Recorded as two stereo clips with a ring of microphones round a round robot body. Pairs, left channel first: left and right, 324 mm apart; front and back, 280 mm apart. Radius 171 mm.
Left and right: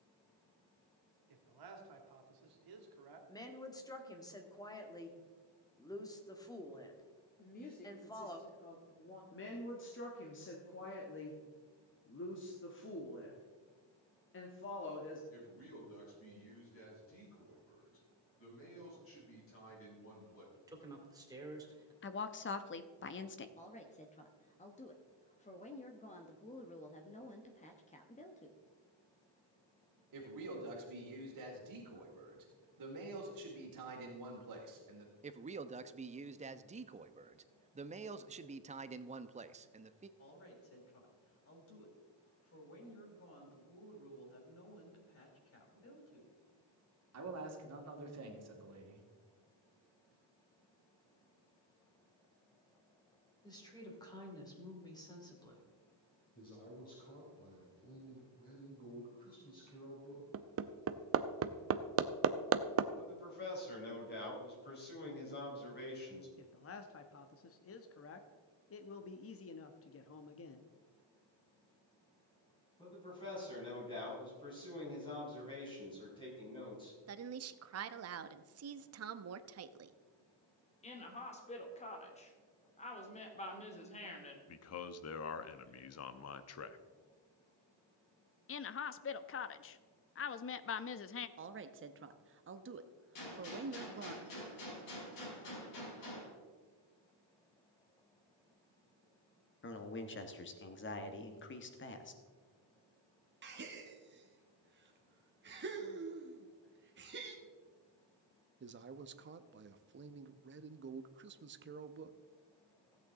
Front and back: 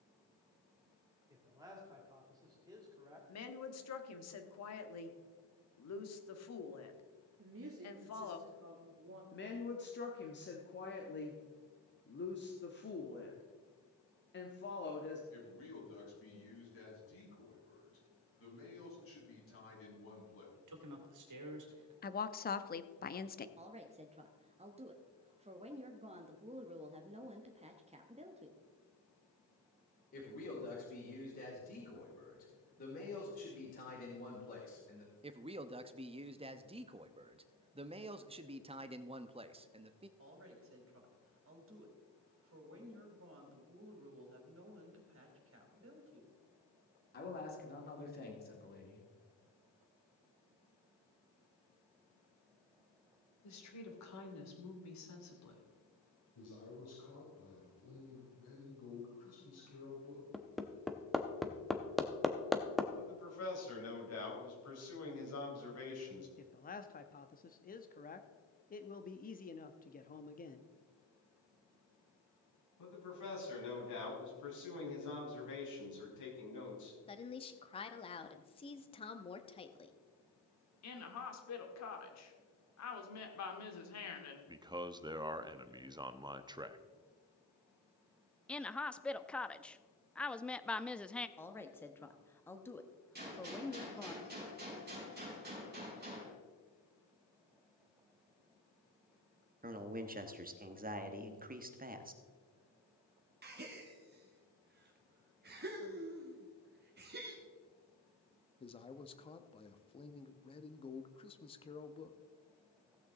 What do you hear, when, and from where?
1.3 s a man speaking: 100° right, 2 m
3.3 s a woman speaking: 15° left, 1.4 m
7.4 s a woman speaking: 150° left, 1.6 m
9.3 s a woman speaking: 45° left, 1.4 m
15.3 s a man speaking: 40° left, 6 m
20.6 s a man speaking: 170° right, 2.5 m
22.0 s a woman speaking: 50° left, 0.8 m
23.6 s a woman speaking: 135° left, 1.1 m
30.1 s a man speaking: 65° right, 1.9 m
35.2 s a man speaking: 135° right, 0.6 m
40.2 s a woman speaking: 140° left, 3.5 m
47.1 s a man speaking: 55° right, 2 m
53.4 s a woman speaking: 10° left, 2.5 m
56.4 s a man speaking: 25° left, 3.5 m
60.3 s hammering: 90° right, 0.6 m
63.0 s a man speaking: 30° left, 4 m
66.4 s a man speaking: 55° left, 0.8 m
72.8 s a man speaking: 15° left, 6 m
77.1 s a woman speaking: 65° right, 0.7 m
80.8 s a woman speaking: 20° left, 1.8 m
84.5 s a man speaking: 110° left, 0.8 m
88.5 s a woman speaking: 85° left, 0.6 m
91.4 s a woman speaking: 80° right, 0.8 m
93.2 s a gunshot: 125° left, 5.5 m
99.6 s a man speaking: 130° left, 1.3 m
103.4 s a gasp: 135° right, 1.6 m
108.6 s a man speaking: 60° right, 0.7 m